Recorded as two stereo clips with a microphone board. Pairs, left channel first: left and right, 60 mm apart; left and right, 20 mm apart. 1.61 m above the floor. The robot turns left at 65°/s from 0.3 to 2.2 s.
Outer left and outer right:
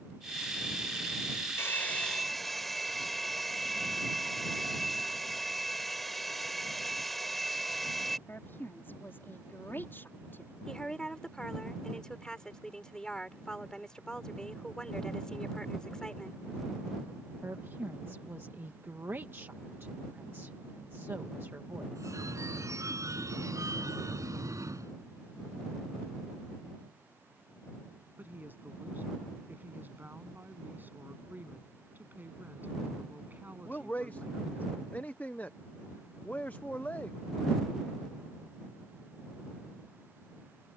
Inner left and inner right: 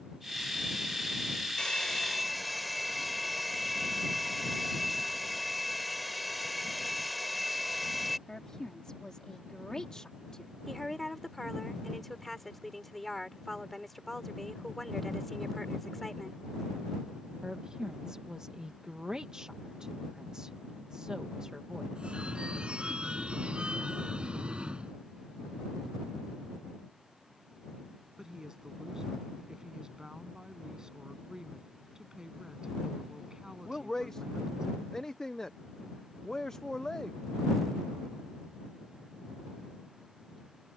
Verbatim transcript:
Her appearance was a great shock to him. He hurried out of the parlor and into a passage leading to the yard, followed by Mister Balderby, who wondered at his senior partner's excitement. Her appearance was a great shock to the prince. So was her voice. But he is the loser if he is bound by lease or agreement to pay rent in the locality. We'll race anything that wears four legs.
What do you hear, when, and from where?
1.6 s a hair dryer: 40° left; by 8.2 s straight ahead
8.3 s a woman speaking: 35° left (ahead or behind)
10.7 s a woman speaking: 10° left (ahead or behind)
17.4 s a woman speaking: 35° right (ahead or behind)
21.9 s a phone ringing: 55° right (ahead or behind)
28.2 s a woman speaking: 30° right (ahead or behind)
33.6 s a man speaking: 25° left (ahead or behind)